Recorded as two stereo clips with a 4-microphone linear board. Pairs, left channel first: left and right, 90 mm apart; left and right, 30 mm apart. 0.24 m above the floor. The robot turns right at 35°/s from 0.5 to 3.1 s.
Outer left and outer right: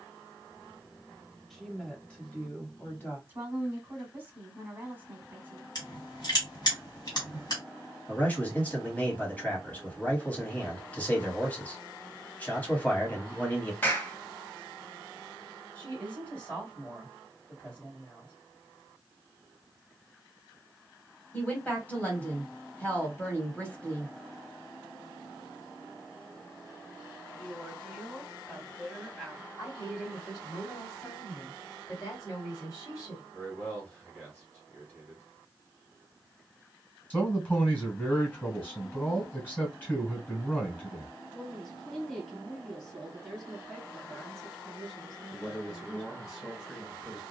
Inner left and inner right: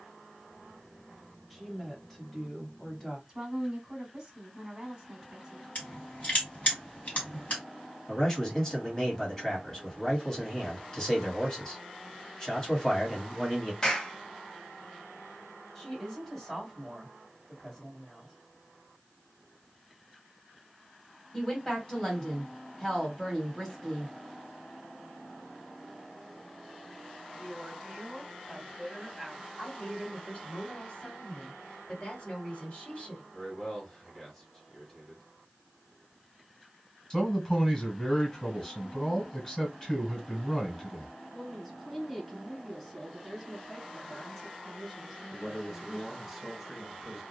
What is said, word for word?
She meant to do or duck. Swallowing a quart of whiskey when a rattlesnake bites you. A rush was instantly made by the trappers, with rifles in hand, to save their horses. Shots were fired, and one Indian... She isn't a sophomore, the president announced. He went back to London, hell burning briskly. The ordeal of bitter hour. I hated him the first moment I saw him, but that's no reason she should... Very well, I gasped, irritated. Some of the ponies are very troublesome, but all except two have been running today. Ponies, plainly it can move you a soul, but there's no pipe for her in such conditions. No the weather was warm and sultry, and it put his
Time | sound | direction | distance
1.5 | a woman speaking | centre (ahead or behind) | 1.1 m
3.3 | a woman speaking | 20° right (ahead or behind) | 1.4 m
5.8 | crushing | 50° left (ahead or behind) | 1.5 m
8.1 | a man speaking | 15° left (ahead or behind) | 1.1 m
13.8 | a clap | 20° left (ahead or behind) | 0.9 m
15.8 | a woman speaking | 15° left (ahead or behind) | 1.6 m
21.3 | a woman speaking | 20° left (ahead or behind) | 1.0 m
27.3 | a woman speaking | 15° left (ahead or behind) | 1.8 m
29.6 | a woman speaking | 35° left (ahead or behind) | 1.7 m
33.3 | a man speaking | 15° left (ahead or behind) | 1.3 m
37.1 | a man speaking | 20° left (ahead or behind) | 1.5 m
41.3 | a woman speaking | 10° left (ahead or behind) | 1.5 m
45.3 | a man speaking | 5° right (ahead or behind) | 1.3 m